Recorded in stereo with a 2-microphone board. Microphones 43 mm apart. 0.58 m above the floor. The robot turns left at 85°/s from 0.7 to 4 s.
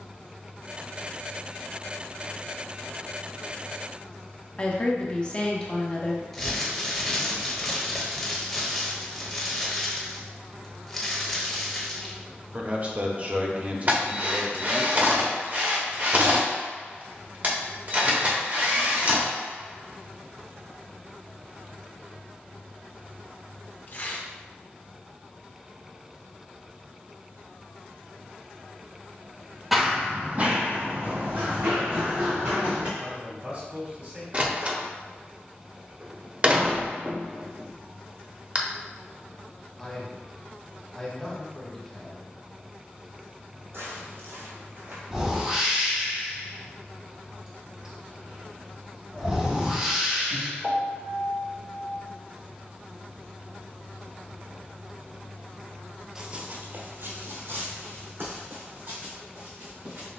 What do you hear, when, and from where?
4.6 s a woman speaking: 30° left (ahead or behind), 0.8 m
6.3 s crumpling: 10° left (ahead or behind), 0.9 m
12.5 s a man speaking: 35° right (ahead or behind), 0.8 m
13.9 s a drill: 40° right (ahead or behind), 1.2 m
23.9 s tearing paper: 45° left (ahead or behind), 0.7 m
29.7 s running footsteps: centre (ahead or behind), 0.6 m; by 32.9 s 65° right (ahead or behind), 2 m
33.0 s a man speaking: 35° right (ahead or behind), 2.0 m
34.3 s a door slam: 30° right (ahead or behind), 0.6 m
39.8 s a man speaking: 10° left (ahead or behind), 1.2 m
43.7 s footsteps: 70° right (ahead or behind), 1.6 m; by 45.0 s 50° right (ahead or behind), 1.3 m
45.1 s a whoosh: 15° right (ahead or behind), 1.1 m
50.6 s a piano: 30° left (ahead or behind), 0.7 m
56.1 s running footsteps: 15° right (ahead or behind), 0.7 m; by 60.1 s 60° right (ahead or behind), 3.5 m